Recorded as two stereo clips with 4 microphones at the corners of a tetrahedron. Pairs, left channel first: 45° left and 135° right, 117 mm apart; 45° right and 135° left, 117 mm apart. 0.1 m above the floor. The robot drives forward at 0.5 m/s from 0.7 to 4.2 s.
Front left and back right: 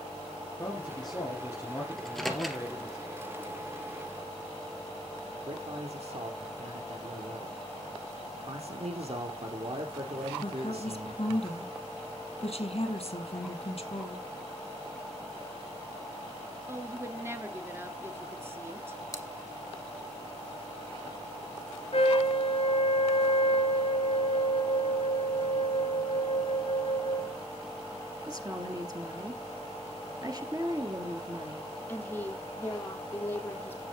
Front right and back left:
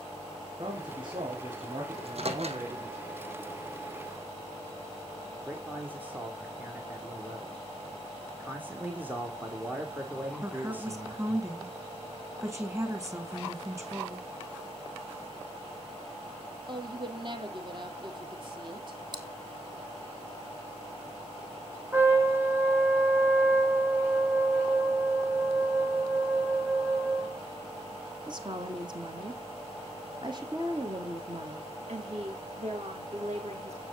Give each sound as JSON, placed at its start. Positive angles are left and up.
{"t": 0.6, "sound": "a man speaking", "azimuth_deg": 90, "distance_m": 4.0}
{"t": 2.0, "sound": "a microwave", "azimuth_deg": 130, "distance_m": 2.5}
{"t": 5.5, "sound": "a man speaking", "azimuth_deg": -150, "distance_m": 3.0}
{"t": 10.4, "sound": "a woman speaking", "azimuth_deg": 75, "distance_m": 4.0}
{"t": 16.7, "sound": "a woman speaking", "azimuth_deg": 165, "distance_m": 2.5}
{"t": 19.1, "sound": "chewing", "azimuth_deg": 95, "distance_m": 2.5}
{"t": 21.9, "sound": "a trumpet", "azimuth_deg": 65, "distance_m": 1.2}
{"t": 28.3, "sound": "a woman speaking", "azimuth_deg": 175, "distance_m": 3.5}
{"t": 31.9, "sound": "a woman speaking", "azimuth_deg": 115, "distance_m": 4.0}